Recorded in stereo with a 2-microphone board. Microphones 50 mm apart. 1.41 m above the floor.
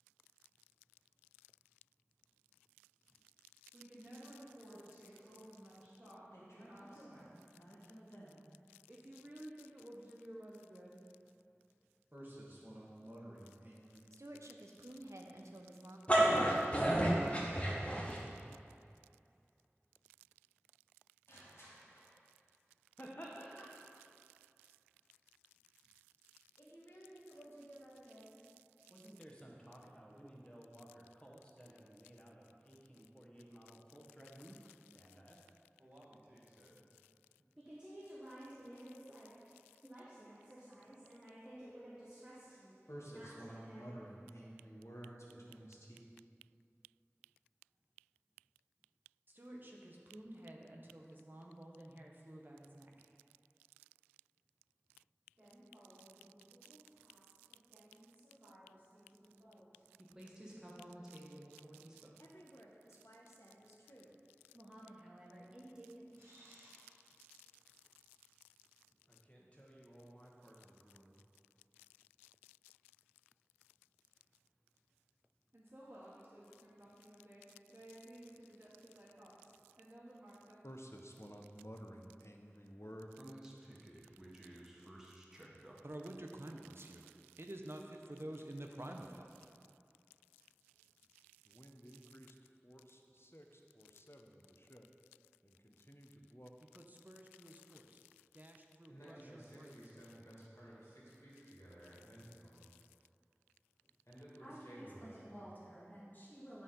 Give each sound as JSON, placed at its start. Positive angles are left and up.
{"t": 3.7, "sound": "a woman speaking", "side_deg": -20, "distance_m": 1.8}
{"t": 6.3, "sound": "a woman speaking", "side_deg": 65, "distance_m": 1.6}
{"t": 8.9, "sound": "a woman speaking", "side_deg": -35, "distance_m": 0.6}
{"t": 12.1, "sound": "a man speaking", "side_deg": -45, "distance_m": 1.3}
{"t": 14.1, "sound": "a woman speaking", "side_deg": -75, "distance_m": 0.6}
{"t": 16.1, "sound": "a dog barking", "side_deg": 25, "distance_m": 0.9}
{"t": 21.3, "sound": "crushing", "side_deg": 60, "distance_m": 2.5}
{"t": 23.0, "sound": "laughter", "side_deg": 35, "distance_m": 0.6}
{"t": 26.6, "sound": "a woman speaking", "side_deg": 55, "distance_m": 1.4}
{"t": 28.9, "sound": "a man speaking", "side_deg": 20, "distance_m": 0.9}
{"t": 35.8, "sound": "a man speaking", "side_deg": -35, "distance_m": 1.5}
{"t": 37.6, "sound": "a woman speaking", "side_deg": -20, "distance_m": 1.1}
{"t": 42.9, "sound": "a man speaking", "side_deg": 70, "distance_m": 1.0}
{"t": 49.3, "sound": "a woman speaking", "side_deg": -45, "distance_m": 0.8}
{"t": 55.4, "sound": "a woman speaking", "side_deg": -50, "distance_m": 2.0}
{"t": 60.0, "sound": "a woman speaking", "side_deg": -15, "distance_m": 0.8}
{"t": 62.2, "sound": "a woman speaking", "side_deg": 70, "distance_m": 0.8}
{"t": 64.5, "sound": "a woman speaking", "side_deg": -15, "distance_m": 1.0}
{"t": 66.2, "sound": "a camera shutter", "side_deg": -60, "distance_m": 1.8}
{"t": 69.1, "sound": "a man speaking", "side_deg": 30, "distance_m": 1.0}
{"t": 75.5, "sound": "a woman speaking", "side_deg": -45, "distance_m": 0.9}
{"t": 80.6, "sound": "a man speaking", "side_deg": 60, "distance_m": 0.5}
{"t": 83.2, "sound": "a man speaking", "side_deg": -10, "distance_m": 1.0}
{"t": 85.8, "sound": "a man speaking", "side_deg": -55, "distance_m": 0.5}
{"t": 91.5, "sound": "a man speaking", "side_deg": 55, "distance_m": 0.5}
{"t": 96.6, "sound": "a man speaking", "side_deg": -40, "distance_m": 0.5}
{"t": 98.9, "sound": "a man speaking", "side_deg": 75, "distance_m": 2.0}
{"t": 104.4, "sound": "a woman speaking", "side_deg": 35, "distance_m": 1.8}